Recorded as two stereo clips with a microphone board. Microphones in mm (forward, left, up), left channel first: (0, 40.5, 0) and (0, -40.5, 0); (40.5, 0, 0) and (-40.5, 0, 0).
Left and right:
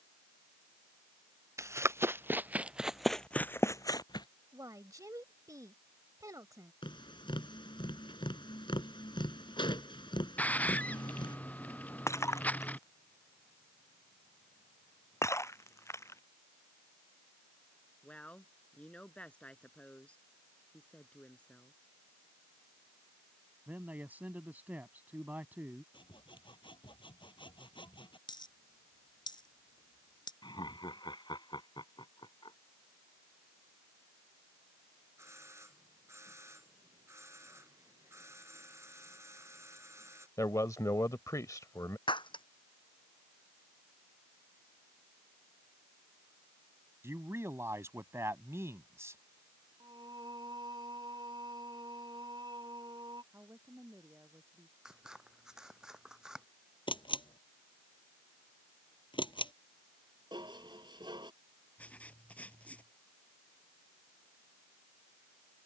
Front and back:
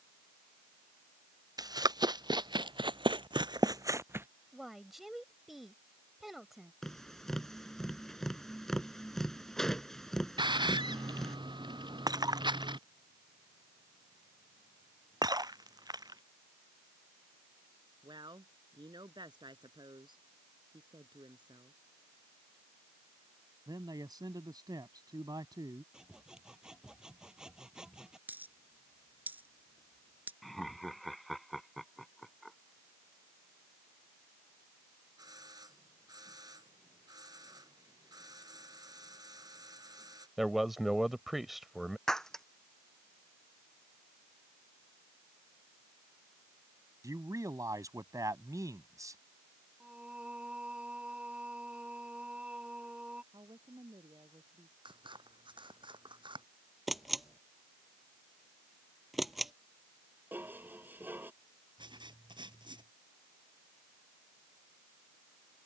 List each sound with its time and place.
1.6 s running footsteps: 145° right; by 4.3 s 115° left
4.5 s a woman speaking: 95° right
6.8 s tapping: 85° left
10.4 s a hiss: 160° left
12.1 s breaking glass: 145° left
18.0 s a woman speaking: 165° left
23.7 s a man speaking: 155° right
25.9 s sawing: 100° left
28.3 s a dropped coin: 115° left
30.4 s laughter: 90° left
35.2 s a doorbell: 145° right
40.4 s a man speaking: 95° left
42.1 s breaking glass: 85° left
47.0 s a man speaking: 140° right
49.8 s singing: 105° right
53.3 s a woman speaking: 150° right
54.9 s scissors: 170° right
56.9 s a camera shutter: 90° left
60.3 s dishes clattering: 115° right
61.8 s writing: 165° left